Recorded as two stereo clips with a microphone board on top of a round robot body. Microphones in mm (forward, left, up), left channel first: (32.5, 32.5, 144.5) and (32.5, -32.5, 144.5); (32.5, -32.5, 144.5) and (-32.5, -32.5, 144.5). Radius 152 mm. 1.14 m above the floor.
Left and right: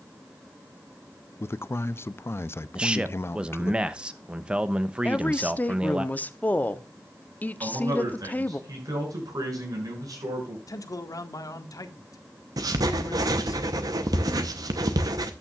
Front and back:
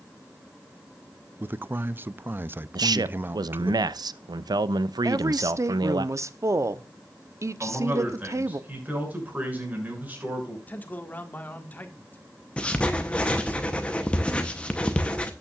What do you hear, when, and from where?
1.4 s a man speaking: 130° left, 0.6 m
2.7 s a man speaking: 165° right, 0.6 m
5.0 s a woman speaking: 150° left, 1.0 m
7.6 s a man speaking: 115° right, 7 m
10.7 s a man speaking: 65° left, 1.7 m
12.6 s writing: 70° right, 0.7 m